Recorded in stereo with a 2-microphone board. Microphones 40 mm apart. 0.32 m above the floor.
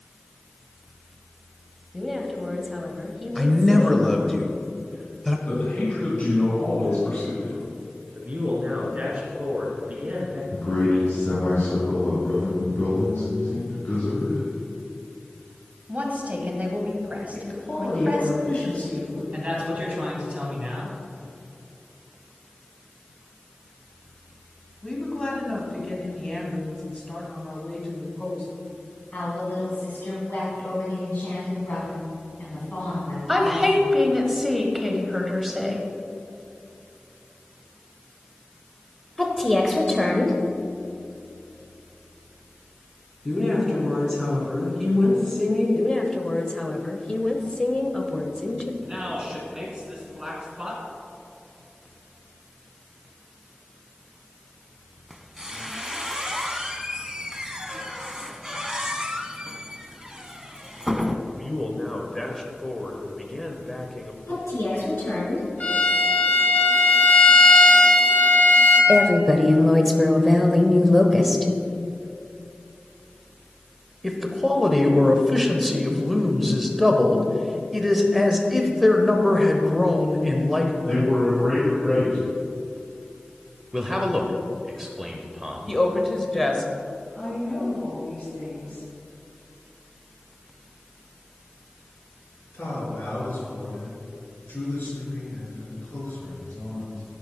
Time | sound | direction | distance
1.9 | a woman speaking | 5° right (ahead or behind) | 1.5 m
3.4 | a man speaking | 5° left (ahead or behind) | 1.0 m
5.5 | a man speaking | 40° left (ahead or behind) | 3.5 m
8.2 | a man speaking | 35° right (ahead or behind) | 3 m
10.5 | a man speaking | 70° left (ahead or behind) | 3 m
15.9 | a woman speaking | 40° right (ahead or behind) | 1.7 m
17.3 | a man speaking | 35° left (ahead or behind) | 1.7 m
19.3 | a man speaking | 35° right (ahead or behind) | 2.5 m
24.8 | a woman speaking | 25° left (ahead or behind) | 2 m
29.1 | a woman speaking | 55° left (ahead or behind) | 2.5 m
33.3 | a woman speaking | 15° right (ahead or behind) | 1.4 m
39.2 | a woman speaking | 10° left (ahead or behind) | 0.9 m
43.2 | a woman speaking | 10° left (ahead or behind) | 3.5 m
45.8 | a woman speaking | 25° left (ahead or behind) | 0.9 m
48.8 | a man speaking | 25° right (ahead or behind) | 2.5 m
55.1 | a squeak | 20° right (ahead or behind) | 0.7 m
61.3 | a man speaking | 15° left (ahead or behind) | 1.1 m
64.3 | a woman speaking | 70° left (ahead or behind) | 4 m
65.6 | a violin | 40° left (ahead or behind) | 2 m
68.9 | a woman speaking | 5° right (ahead or behind) | 0.9 m
74.0 | a man speaking | 5° right (ahead or behind) | 1.1 m
80.9 | a man speaking | 25° left (ahead or behind) | 4 m
83.7 | a man speaking | 15° right (ahead or behind) | 0.8 m
85.7 | a woman speaking | 15° left (ahead or behind) | 1.1 m
87.2 | a woman speaking | 45° left (ahead or behind) | 4 m
92.5 | a man speaking | 65° left (ahead or behind) | 4 m